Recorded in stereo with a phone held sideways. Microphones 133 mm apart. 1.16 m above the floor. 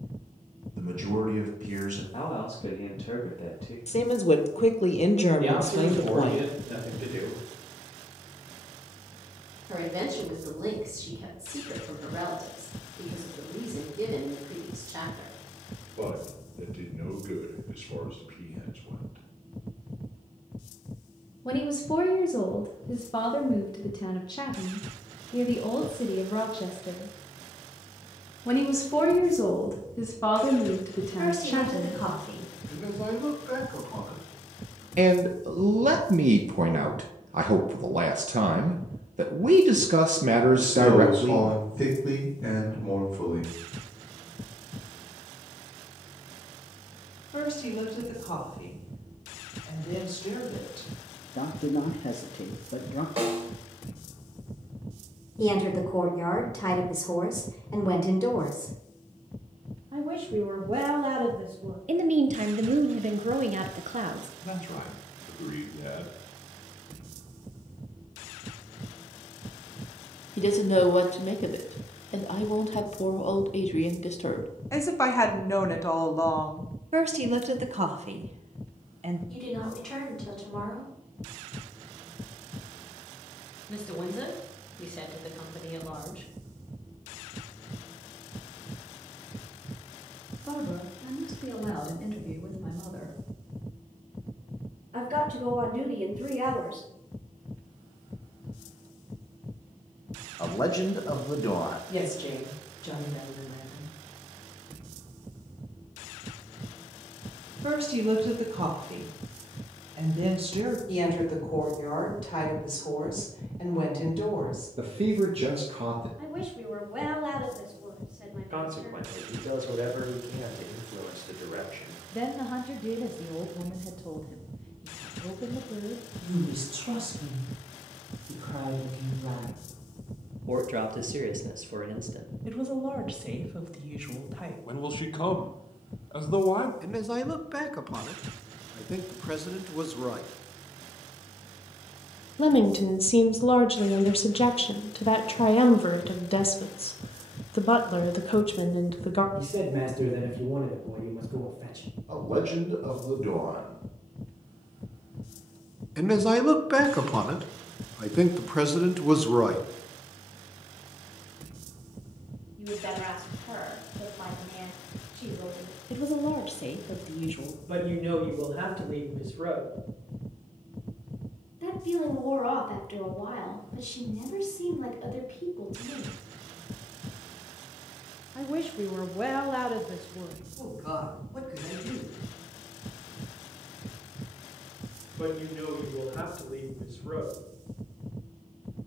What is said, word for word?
The majority of peers... How else could he interpret that too? Siemens would quickly, in German, explain the point. Nothing to do. Her adventure with the Lynx she kept secret from her relatives because of the reason given in the previous chapter. But that did no good as far as the peahens went. When he was four years old, his father moved to the town of Chatham, near the old city of Rochester. When he was four years old, his father moved to the town of Chatham. Coffee. Because I look back upon it. And let me point out, I hope for the last time, that we discuss matters directly on thickly and mournfully. First he looked at the coffee, and then stirred it. Dot did not hesitate, but drunk it. He entered the courtyard, tied up his horse, and went indoors. I wish we were well out of this world. In the meantime, the moon had been growing out of the clouds. That's right, agreed Dad. He doesn't know what to make of it, and I won't have poor old Adrian disturbed. As if I hadn't known it all along. First he looked at the coffee, and... You do not return until tomorrow? Mister Windsor, he said to the company at large. Barbara, I must be allowed an interview with my mother. I've got to go on duty in three hours. A Legend of the Dawn. Yes, Jane. Johnny Benjamin Random. First he looked at the coffee, and then stirred. He entered the courtyard, tied up his horse, and went indoors. The fever just caught them. I wish we were well out of this world, said my father. Consequently, he does whatever he can to influence the direction. Then the hunter did as the old woman had told him. He opened the bird. You mistrust me, he cried, looking black. Mort dropped his seriousness for an instant. It was a large safe of the usual type. When will she come? As though I... And as I look back upon it, I think the president was right. Leamington seems largely under subjection to that triumvirate of despots. The butler, the coachman, and the guard. He said, Master, that if you wanted a boy, you must go and fetch him. A Legend of the Dawn. And as I look back upon it, I think the president was right. You would better ask her, replied the man. She opened it. It was a large safe of the usual. But you know you will have to leave Miss Rowe. That feeling wore off after a while, but she never seemed like other people to me. I wish we were well out of this world. Oh God, what could I do? But you know you will have to leave Miss Rowe.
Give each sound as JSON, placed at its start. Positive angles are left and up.
{"t": 0.8, "sound": "a man speaking", "side_deg": -70, "distance_m": 1.9}
{"t": 2.1, "sound": "a man speaking", "side_deg": 50, "distance_m": 1.1}
{"t": 3.9, "sound": "a woman speaking", "side_deg": 55, "distance_m": 0.8}
{"t": 5.4, "sound": "a man speaking", "side_deg": -70, "distance_m": 2.5}
{"t": 9.7, "sound": "a woman speaking", "side_deg": -25, "distance_m": 1.8}
{"t": 16.0, "sound": "a man speaking", "side_deg": -65, "distance_m": 3.5}
{"t": 21.4, "sound": "a woman speaking", "side_deg": 30, "distance_m": 0.8}
{"t": 28.4, "sound": "a woman speaking", "side_deg": 20, "distance_m": 1.5}
{"t": 31.2, "sound": "a woman speaking", "side_deg": 25, "distance_m": 4.0}
{"t": 32.7, "sound": "a man speaking", "side_deg": 25, "distance_m": 3.0}
{"t": 35.0, "sound": "a man speaking", "side_deg": -65, "distance_m": 0.6}
{"t": 40.5, "sound": "a man speaking", "side_deg": 25, "distance_m": 3.0}
{"t": 47.3, "sound": "a woman speaking", "side_deg": 45, "distance_m": 3.0}
{"t": 51.4, "sound": "a man speaking", "side_deg": 65, "distance_m": 0.5}
{"t": 53.2, "sound": "a snare drum", "side_deg": -50, "distance_m": 3.5}
{"t": 55.4, "sound": "a woman speaking", "side_deg": 20, "distance_m": 1.0}
{"t": 59.9, "sound": "a woman speaking", "side_deg": -40, "distance_m": 1.0}
{"t": 61.9, "sound": "a woman speaking", "side_deg": -65, "distance_m": 0.5}
{"t": 64.4, "sound": "a man speaking", "side_deg": 70, "distance_m": 1.1}
{"t": 70.4, "sound": "a woman speaking", "side_deg": 55, "distance_m": 0.8}
{"t": 74.7, "sound": "a woman speaking", "side_deg": 20, "distance_m": 0.8}
{"t": 76.9, "sound": "a woman speaking", "side_deg": -55, "distance_m": 0.8}
{"t": 79.3, "sound": "a woman speaking", "side_deg": 5, "distance_m": 3.5}
{"t": 83.7, "sound": "a woman speaking", "side_deg": 10, "distance_m": 1.5}
{"t": 90.4, "sound": "a woman speaking", "side_deg": 5, "distance_m": 2.5}
{"t": 94.9, "sound": "a woman speaking", "side_deg": -75, "distance_m": 3.5}
{"t": 100.4, "sound": "a man speaking", "side_deg": 25, "distance_m": 1.0}
{"t": 101.9, "sound": "a woman speaking", "side_deg": 30, "distance_m": 2.5}
{"t": 107.6, "sound": "a woman speaking", "side_deg": -45, "distance_m": 0.9}
{"t": 110.9, "sound": "a woman speaking", "side_deg": 40, "distance_m": 4.5}
{"t": 114.8, "sound": "a man speaking", "side_deg": -50, "distance_m": 1.1}
{"t": 116.2, "sound": "a woman speaking", "side_deg": -5, "distance_m": 2.0}
{"t": 118.5, "sound": "a man speaking", "side_deg": -75, "distance_m": 1.6}
{"t": 122.1, "sound": "a woman speaking", "side_deg": 10, "distance_m": 0.7}
{"t": 126.2, "sound": "a woman speaking", "side_deg": -40, "distance_m": 2.0}
{"t": 130.5, "sound": "a man speaking", "side_deg": -75, "distance_m": 1.0}
{"t": 132.5, "sound": "a woman speaking", "side_deg": -5, "distance_m": 1.3}
{"t": 134.7, "sound": "a man speaking", "side_deg": 40, "distance_m": 0.7}
{"t": 136.8, "sound": "a man speaking", "side_deg": 0, "distance_m": 0.6}
{"t": 142.4, "sound": "a woman speaking", "side_deg": 45, "distance_m": 0.7}
{"t": 149.3, "sound": "a man speaking", "side_deg": -35, "distance_m": 3.5}
{"t": 152.1, "sound": "a man speaking", "side_deg": -60, "distance_m": 1.9}
{"t": 156.0, "sound": "a man speaking", "side_deg": 0, "distance_m": 0.7}
{"t": 162.6, "sound": "a woman speaking", "side_deg": -85, "distance_m": 3.5}
{"t": 165.9, "sound": "a woman speaking", "side_deg": 55, "distance_m": 0.8}
{"t": 167.6, "sound": "a woman speaking", "side_deg": -80, "distance_m": 3.5}
{"t": 171.6, "sound": "a woman speaking", "side_deg": 60, "distance_m": 1.8}
{"t": 178.3, "sound": "a woman speaking", "side_deg": 5, "distance_m": 0.5}
{"t": 180.6, "sound": "a man speaking", "side_deg": -5, "distance_m": 3.5}
{"t": 185.1, "sound": "a woman speaking", "side_deg": 5, "distance_m": 3.5}